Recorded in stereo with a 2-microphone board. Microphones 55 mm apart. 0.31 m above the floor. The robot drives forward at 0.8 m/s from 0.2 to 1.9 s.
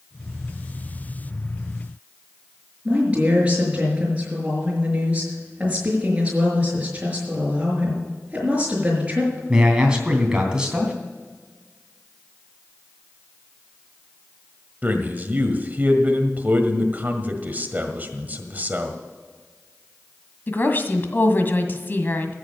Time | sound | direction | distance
2.9 | a woman speaking | 25° right (ahead or behind) | 5.5 m
9.5 | a man speaking | 15° right (ahead or behind) | 3 m
14.8 | a man speaking | 35° right (ahead or behind) | 1.5 m
20.5 | a woman speaking | 40° left (ahead or behind) | 1.7 m